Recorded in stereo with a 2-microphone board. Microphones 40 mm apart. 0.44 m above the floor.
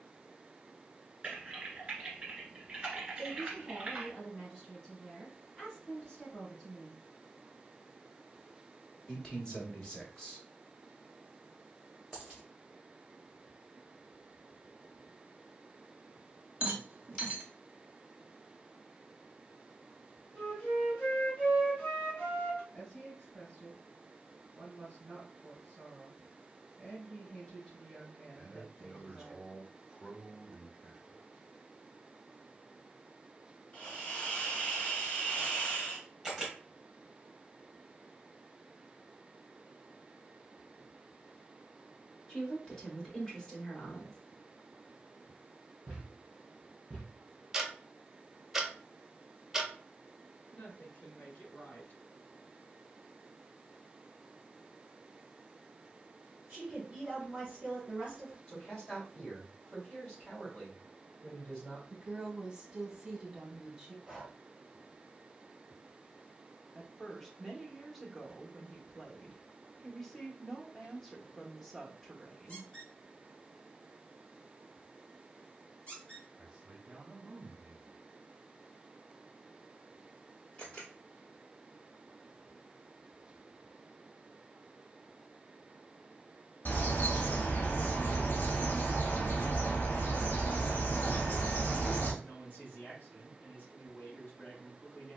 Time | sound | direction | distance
1.2 | typing on a keyboard | 25° right (ahead or behind) | 1.5 m
3.2 | a woman speaking | 10° left (ahead or behind) | 2.5 m
9.1 | a man speaking | 20° left (ahead or behind) | 1.1 m
12.1 | a dropped coin | 5° right (ahead or behind) | 1.7 m
16.6 | a rattle | 35° right (ahead or behind) | 0.7 m
20.4 | a flute | 25° left (ahead or behind) | 2.0 m
22.7 | a woman speaking | centre (ahead or behind) | 2.5 m
28.4 | a man speaking | 20° right (ahead or behind) | 1.7 m
33.7 | a hiss | 25° left (ahead or behind) | 1.9 m
36.2 | a camera shutter | 5° right (ahead or behind) | 2.5 m
42.3 | a woman speaking | 15° left (ahead or behind) | 1.7 m
45.9 | a thud | 15° right (ahead or behind) | 1.8 m
47.5 | ticking | 15° right (ahead or behind) | 0.5 m
50.5 | a woman speaking | 45° left (ahead or behind) | 1.0 m
56.5 | a woman speaking | 20° right (ahead or behind) | 1.5 m
58.5 | a man speaking | centre (ahead or behind) | 1.9 m
61.9 | a woman speaking | 20° right (ahead or behind) | 1.4 m
64.0 | breathing | 10° right (ahead or behind) | 1.4 m
66.8 | a woman speaking | 5° left (ahead or behind) | 0.8 m
72.5 | a squeak | 20° left (ahead or behind) | 2 m
76.4 | a man speaking | 25° right (ahead or behind) | 1.0 m
80.6 | a camera shutter | 25° left (ahead or behind) | 1.5 m
86.7 | a bird | 55° left (ahead or behind) | 1.4 m
92.2 | a man speaking | 30° left (ahead or behind) | 1.3 m